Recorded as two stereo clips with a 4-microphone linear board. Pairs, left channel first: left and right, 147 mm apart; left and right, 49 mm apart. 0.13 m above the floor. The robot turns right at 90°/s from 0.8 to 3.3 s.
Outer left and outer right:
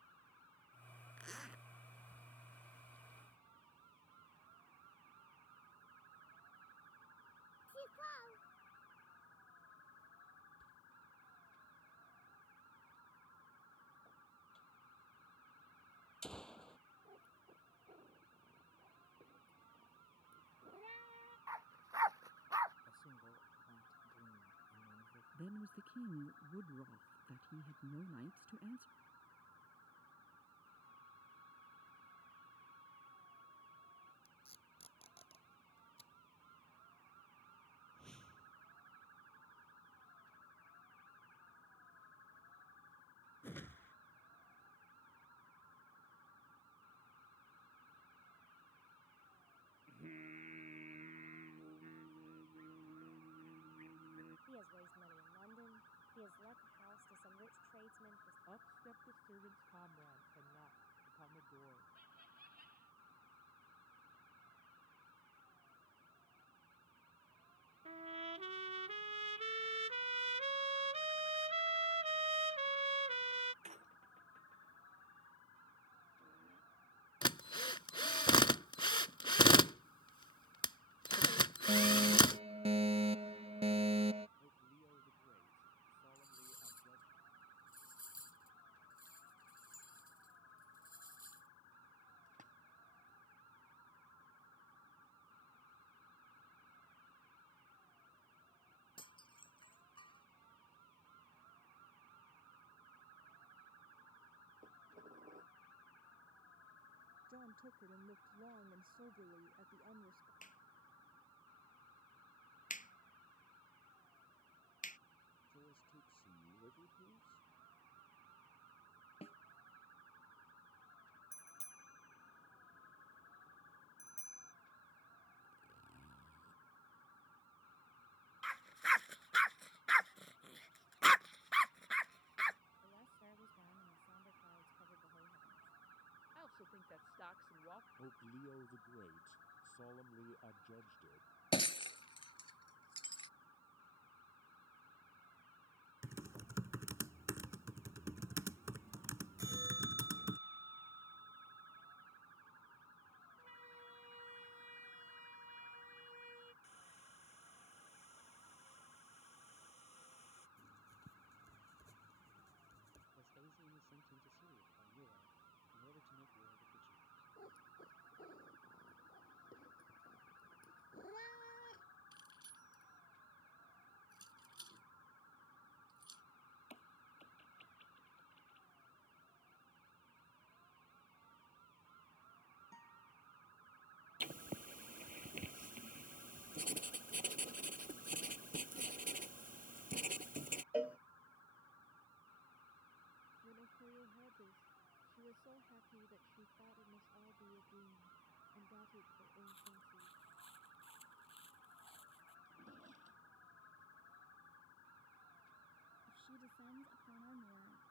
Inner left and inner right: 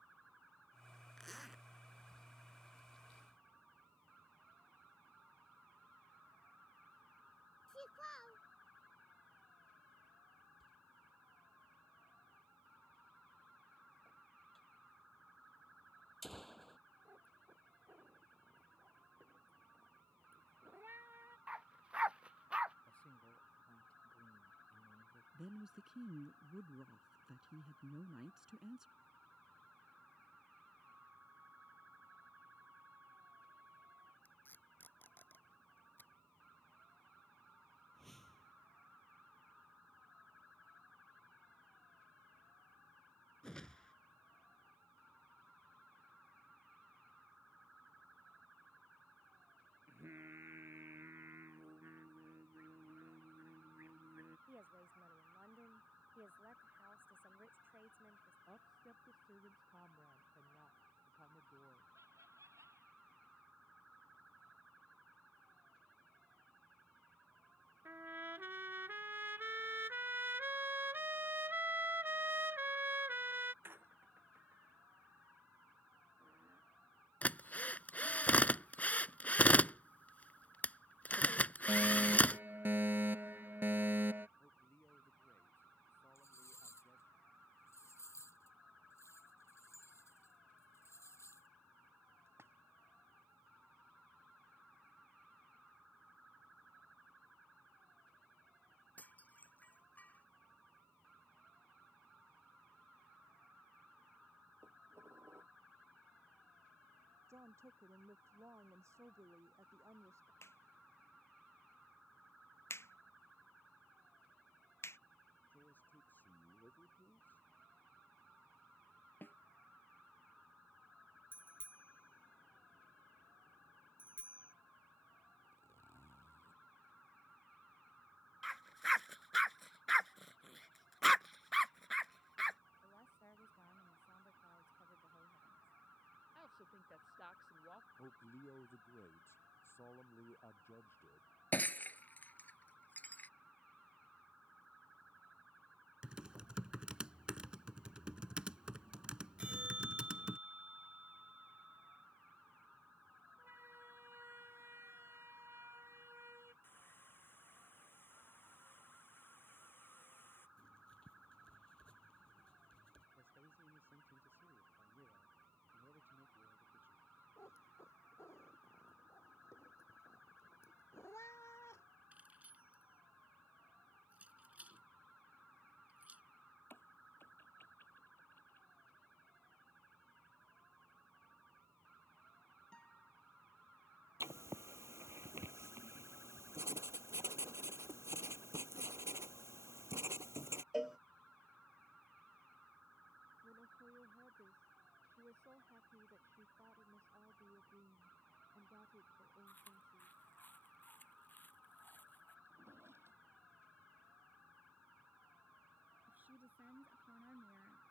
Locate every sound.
1.2 s a zipper: 165° left; by 1.6 s 155° right
7.7 s a child speaking: 10° left (ahead or behind)
10.6 s a door slam: 5° left (ahead or behind)
17.1 s a cat meowing: 45° right (ahead or behind)
21.5 s a dog barking: 20° right (ahead or behind)
22.9 s a man speaking: 25° left (ahead or behind)
25.3 s a woman speaking: 10° right (ahead or behind)
30.8 s a flute: 40° right (ahead or behind)
34.2 s tape being pulled: 40° left (ahead or behind)
37.9 s a whoosh: 5° left (ahead or behind)
43.4 s a whoosh: 15° left (ahead or behind)
49.9 s singing: 60° right (ahead or behind)
54.5 s a woman speaking: 40° right (ahead or behind)
58.5 s a woman speaking: centre (ahead or behind)
62.0 s laughter: 70° right (ahead or behind)
67.8 s a trumpet: 50° right (ahead or behind)
73.6 s a squeak: 50° right (ahead or behind)
77.2 s a drill: 35° left (ahead or behind)
81.7 s a fire alarm: 40° right (ahead or behind)
84.4 s a man speaking: 50° left (ahead or behind)
86.2 s cutlery clinking: 70° left (ahead or behind)
92.3 s a splash: 55° right (ahead or behind)
99.0 s dishes clattering: 35° left (ahead or behind)
104.6 s dishes clattering: 60° right (ahead or behind)
107.3 s a woman speaking: 75° right (ahead or behind)
110.4 s a clap: 60° left (ahead or behind)
115.5 s a man speaking: 35° left (ahead or behind)
119.2 s a snare drum: 45° left (ahead or behind)
121.3 s a bicycle bell: 45° left (ahead or behind)
125.4 s a zipper: 60° left (ahead or behind)
128.4 s a dog barking: centre (ahead or behind)
132.8 s a woman speaking: 65° left (ahead or behind)
136.3 s a woman speaking: 5° right (ahead or behind)
138.0 s a man speaking: 55° left (ahead or behind)
141.5 s breaking glass: 35° left (ahead or behind)
146.0 s typing on a keyboard: 20° right (ahead or behind)
149.4 s a bell: 20° right (ahead or behind)
153.4 s a siren: 50° right (ahead or behind); by 156.5 s 60° right (ahead or behind)
156.6 s sawing: 45° left (ahead or behind)
160.6 s writing: 20° left (ahead or behind)
163.2 s a man speaking: 45° right (ahead or behind)
167.4 s a cat meowing: 70° left (ahead or behind)
172.1 s keys jangling: 30° right (ahead or behind)
176.7 s a crack: 50° left (ahead or behind)
182.7 s a guitar: 20° left (ahead or behind)
184.2 s writing: 70° right (ahead or behind)
190.7 s a cowbell: 10° right (ahead or behind)
193.4 s a woman speaking: 65° right (ahead or behind)
199.5 s chewing: 40° left (ahead or behind)
202.4 s a drawer: 55° right (ahead or behind)
206.1 s a woman speaking: 35° right (ahead or behind)